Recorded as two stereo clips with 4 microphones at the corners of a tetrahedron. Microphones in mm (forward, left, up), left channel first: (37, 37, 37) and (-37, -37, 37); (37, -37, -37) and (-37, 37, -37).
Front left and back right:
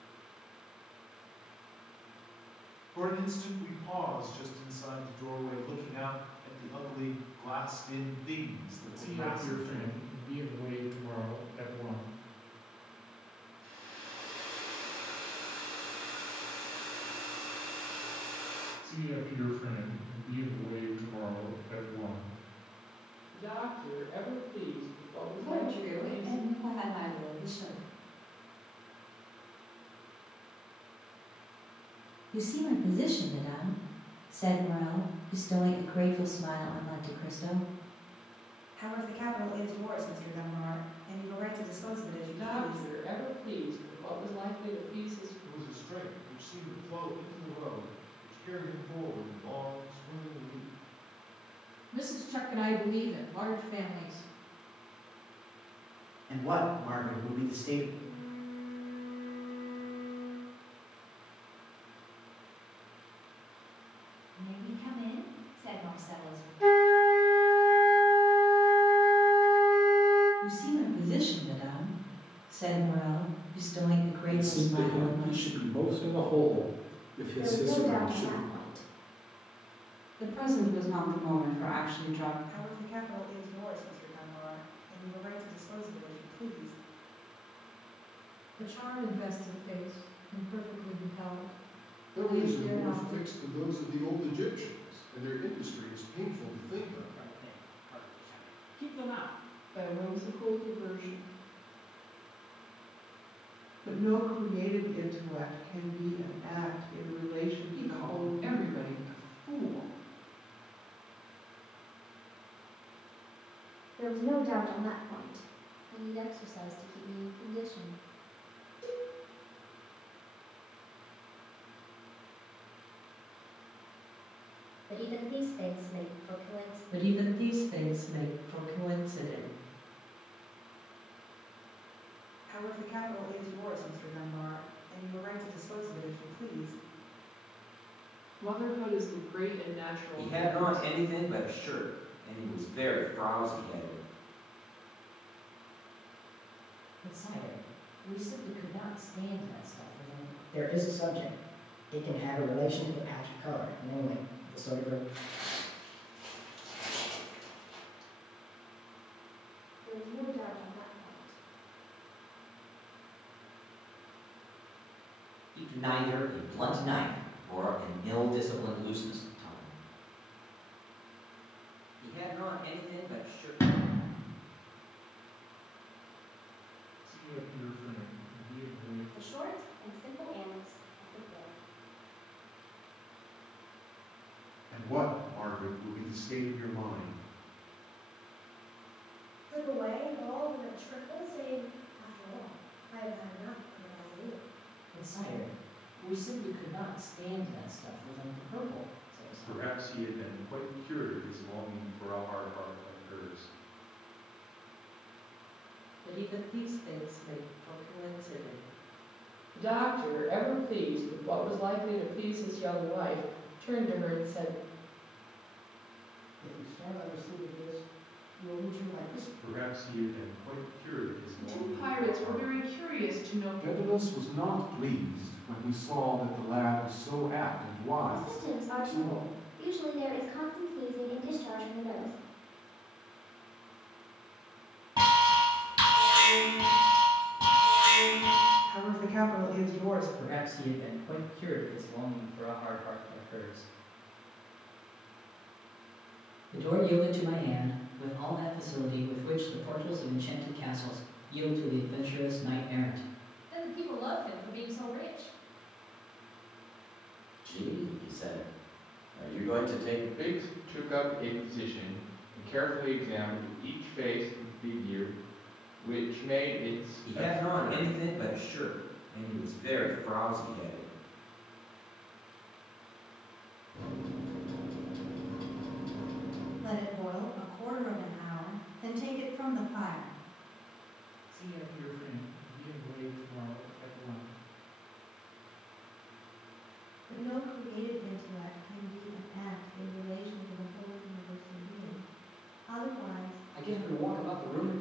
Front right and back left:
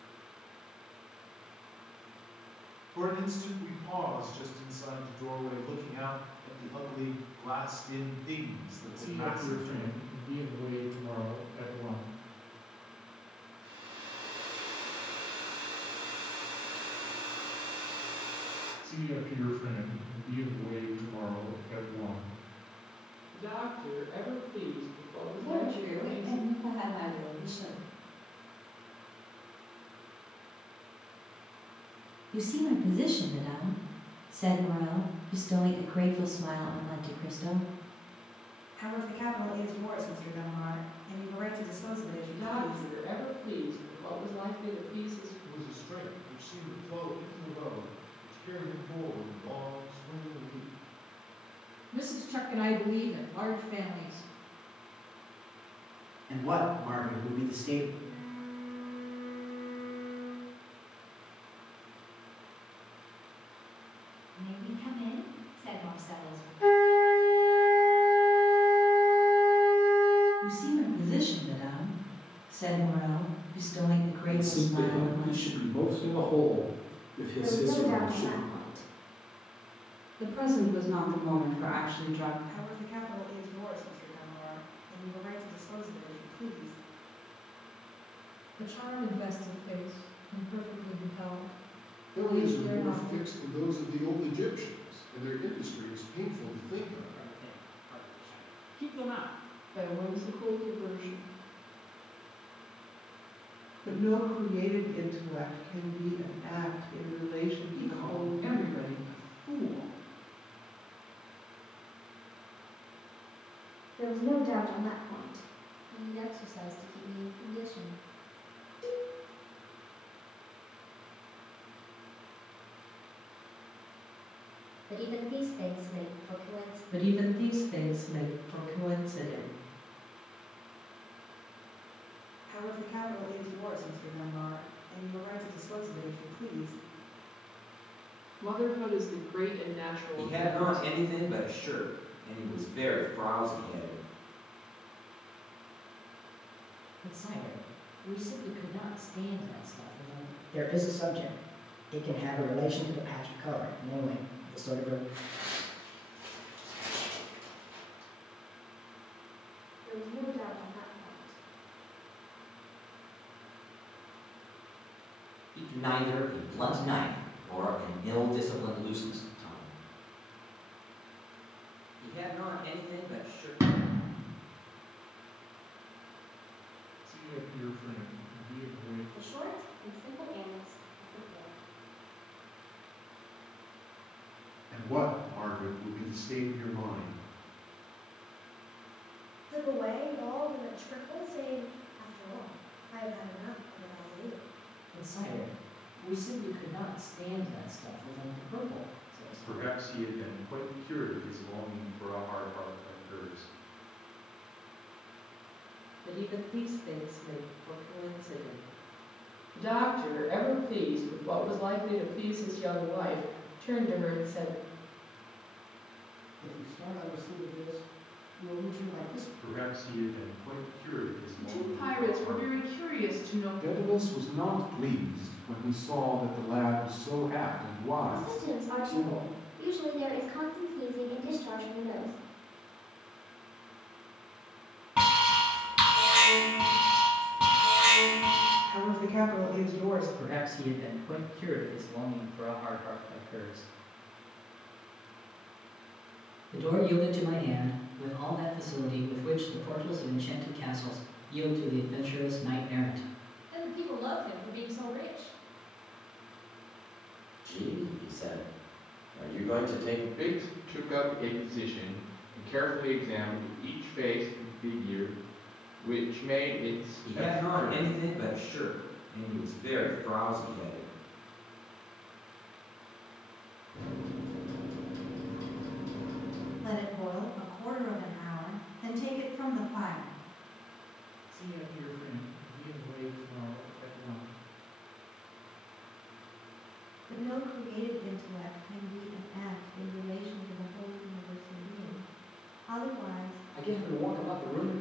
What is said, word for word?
For an instant we pause just inside the doorway, looking out at the ugly, glassed-in things that were massive. See you after your train and be in the wave tomorrow at one. See you after your friend and be in the wave tomorrow at one. Doctor, ever please propose that you You see my position, madame, said Morel, bestowing a grateful smile on Monte Cristo. How if the capital is yours, Mister Ganimard, and you've a right to dispose of it as you Doctor, please? Doctor, ever pleased with what was likely to please his... It was a strength which seemed to flow into the road, which carried him forward in long, swinging leap. Missus Chuck and I believe in large families. And what, Margaret, will be the state of... May we come in? Said Marcelo's voice. You see my position, madame, said Morel, bestowing a grateful smile on Monte. He should be most in the hole if his cicerone should go out. The present was not the moment for actually driving. How if the capital is yours, Mister Ganimard, and you've a right to dispose of it as you please? A charm-infested face, imperfectly beheld. There is a more fixed than those of the old Egyptians, and their industry is painful to think of. Keep them out. By whimsical diversion. But no creative intellect can be an act in relation to the whole. Everybody a fool. There was no doubt on that point. I need exercise to keep me in condition. But even these things make for coincidence. But even these things make for coincidence. How if the capital is yours, Mister Ganimard, and you've a right to dispose of it as you please? Motherhood is the great and natural. He hadn't on anything but a shirt, and he was very frowsy-headed. But sire, we simply could not stand that stuff without... There is a subject. It can have a relation to the patch of color, namely, the sort of... There was no doubt on that point. Keep neither a blunt knife nor an ill-disciplined looseness of tongue. He hadn't on anything but a shirt. See you after your friend and be in the way. The short and simple annals of the poor. And what, Margaret, will be the state of your mind? Slip away all in a trickle, saying, after all, I have had enough of a bandolier. But sire, we simply could not stand that stuff without the purple, said his father. Perhaps he had been quite cured of his longing for a hard heart like hers. But even these things make for coincidence. The doctor, ever pleased with what was likely to please his young wife, turned to her and said, If we start on this little biz, we'll reach here by Christmas. Perhaps he had been quite cured of his longing. The two pirates were very curious to know. Daedalus was not pleased when he saw that the lad was so apt and wise. The symptoms are twofold. Usually there is constant sneezing and discharge from the nose. How if the capital is yours? Perhaps he had been quite cured of his longing for a hard heart like hers. The door yielded to my hand with all that facility with which the portals of enchanted castles yield to the adventurous knight-errant. Then the people love him for being so rich. Gee, he said, are you going to take... Biggs took up a position and carefully examined each face and figure, which made its He appearance. Hadn't on anything but a shirt, and he was very frowsy-headed. Let it boil a quarter of an hour, then take it from the fire. See you after your friend and be in the wave tomorrow at one. But no creative intellect can be an act in relation to the whole universal being. Otherwise... I get him to walk about the room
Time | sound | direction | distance
3.0 | a man speaking | 120° left | 1.3 m
9.0 | a man speaking | 140° left | 1.2 m
13.6 | a hair dryer | 125° left | 1.8 m
18.8 | a man speaking | 90° right | 1.4 m
23.3 | a woman speaking | 70° left | 1.4 m
25.4 | a woman speaking | 130° left | 1.9 m
32.3 | a woman speaking | 60° left | 1.0 m
38.8 | a woman speaking | 60° right | 1.3 m
42.3 | a woman speaking | 45° right | 1.3 m
45.4 | a man speaking | 85° right | 1.8 m
51.9 | a woman speaking | 165° right | 1.7 m
56.3 | a man speaking | 165° right | 1.4 m
58.0 | a flute | 45° left | 1.0 m
64.3 | a woman speaking | 115° right | 1.2 m
66.6 | a flute | 30° right | 0.5 m
70.4 | a woman speaking | 60° right | 1.0 m
74.3 | a man speaking | 65° right | 1.4 m
77.4 | a woman speaking | 20° right | 1.0 m
80.2 | a woman speaking | 120° left | 1.8 m
82.5 | a woman speaking | 105° right | 1.0 m
88.6 | a woman speaking | 10° right | 1.7 m
92.2 | a man speaking | 65° right | 1.5 m
97.2 | a man speaking | 50° left | 1.2 m
99.7 | a woman speaking | 85° left | 1.0 m
103.8 | a woman speaking | 100° right | 1.6 m
107.8 | a woman speaking | 60° right | 1.4 m
114.0 | a woman speaking | 60° right | 1.4 m
115.9 | a woman speaking | 80° left | 1.2 m
118.8 | a cowbell | 35° left | 1.6 m
124.9 | a woman speaking | 85° left | 1.1 m
126.9 | a woman speaking | 125° right | 1.4 m
132.5 | a woman speaking | straight ahead | 1.4 m
138.4 | a woman speaking | 160° right | 1.2 m
140.2 | a man speaking | 20° left | 1.7 m
147.0 | a man speaking | 30° left | 1.4 m
150.5 | a man speaking | 55° left | 1.0 m
155.1 | tearing paper | 140° left | 1.1 m
159.8 | a woman speaking | 40° left | 1.0 m
165.6 | a man speaking | 85° right | 1.4 m
172.0 | a man speaking | 175° left | 1.8 m
173.6 | an explosion | 95° left | 0.6 m
177.1 | a man speaking | 130° right | 1.1 m
179.1 | a woman speaking | 130° left | 1.2 m
184.7 | a man speaking | 105° left | 1.1 m
189.5 | a woman speaking | 115° right | 1.2 m
194.9 | a man speaking | 85° right | 1.2 m
199.5 | a man speaking | 10° right | 1.2 m
206.1 | a woman speaking | 175° right | 1.0 m
209.6 | a woman speaking | 90° right | 1.0 m
216.4 | a man speaking | 120° right | 1.8 m
219.4 | a man speaking | 110° right | 1.3 m
221.4 | a woman speaking | 50° right | 1.4 m
223.6 | a man speaking | 165° right | 1.1 m
228.1 | a woman speaking | 160° left | 1.9 m
235.0 | an alarm | 150° right | 1.1 m
238.7 | a woman speaking | 55° right | 1.7 m
240.2 | a man speaking | 70° left | 1.2 m
246.5 | a man speaking | 130° right | 1.5 m
253.5 | a woman speaking | 115° left | 1.7 m
257.4 | a man speaking | 20° right | 1.3 m
260.2 | a man speaking | 175° right | 1.1 m
267.0 | a man speaking | 5° right | 1.8 m
273.7 | a microwave | 25° right | 1.7 m
276.6 | a woman speaking | 70° right | 1.1 m
281.3 | a man speaking | 25° right | 1.7 m
287.1 | a woman speaking | 35° left | 1.4 m
293.5 | a man speaking | 45° right | 1.3 m